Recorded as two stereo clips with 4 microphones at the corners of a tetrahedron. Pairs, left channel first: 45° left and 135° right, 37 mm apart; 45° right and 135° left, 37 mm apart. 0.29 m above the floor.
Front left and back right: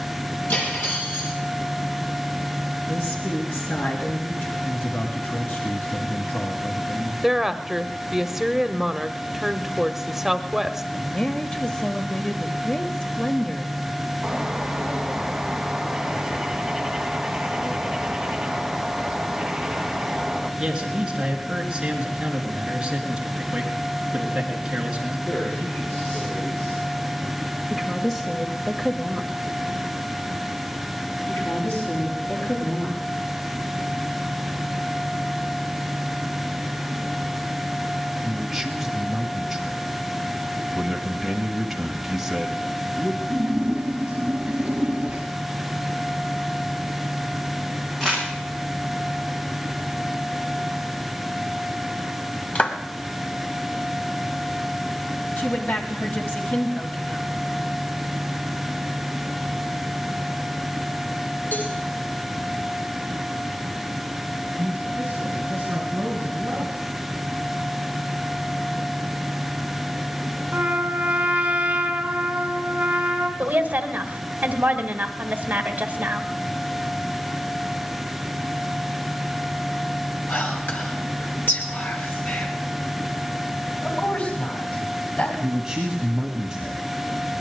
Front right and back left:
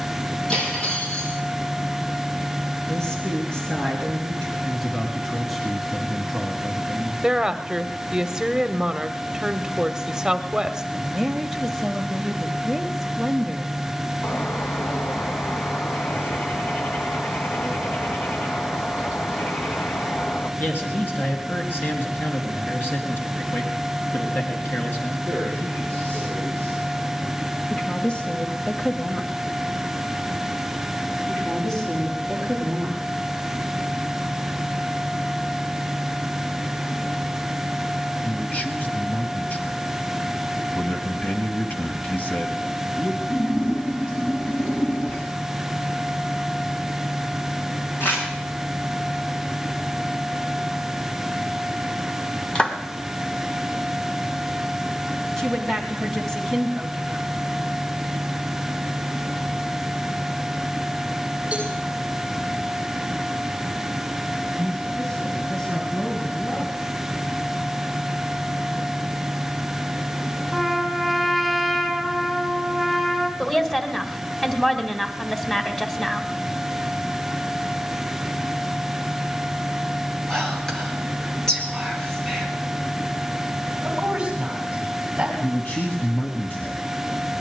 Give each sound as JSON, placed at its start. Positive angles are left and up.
{"t": 0.5, "sound": "cutlery clinking", "azimuth_deg": 20, "distance_m": 7.0}
{"t": 2.9, "sound": "a woman speaking", "azimuth_deg": 25, "distance_m": 5.0}
{"t": 4.7, "sound": "a man speaking", "azimuth_deg": 45, "distance_m": 2.0}
{"t": 7.2, "sound": "a woman speaking", "azimuth_deg": 170, "distance_m": 0.9}
{"t": 10.9, "sound": "a woman speaking", "azimuth_deg": 45, "distance_m": 1.3}
{"t": 14.2, "sound": "a bird", "azimuth_deg": -65, "distance_m": 1.4}
{"t": 20.6, "sound": "a man speaking", "azimuth_deg": -65, "distance_m": 4.0}
{"t": 25.3, "sound": "a man speaking", "azimuth_deg": 5, "distance_m": 10.0}
{"t": 27.7, "sound": "a woman speaking", "azimuth_deg": -45, "distance_m": 1.4}
{"t": 31.3, "sound": "a woman speaking", "azimuth_deg": 40, "distance_m": 7.5}
{"t": 38.2, "sound": "a man speaking", "azimuth_deg": -55, "distance_m": 1.6}
{"t": 43.3, "sound": "a splash", "azimuth_deg": -65, "distance_m": 6.0}
{"t": 48.0, "sound": "crumpling", "azimuth_deg": -30, "distance_m": 9.5}
{"t": 52.5, "sound": "a clap", "azimuth_deg": 10, "distance_m": 1.9}
{"t": 55.4, "sound": "a woman speaking", "azimuth_deg": 30, "distance_m": 2.5}
{"t": 61.5, "sound": "a cowbell", "azimuth_deg": 75, "distance_m": 9.0}
{"t": 64.6, "sound": "a man speaking", "azimuth_deg": -105, "distance_m": 4.0}
{"t": 70.5, "sound": "a trumpet", "azimuth_deg": -130, "distance_m": 2.0}
{"t": 73.4, "sound": "a woman speaking", "azimuth_deg": -120, "distance_m": 1.5}
{"t": 80.3, "sound": "whispering", "azimuth_deg": 30, "distance_m": 4.0}
{"t": 83.8, "sound": "a woman speaking", "azimuth_deg": 80, "distance_m": 2.5}
{"t": 85.4, "sound": "a man speaking", "azimuth_deg": -65, "distance_m": 2.0}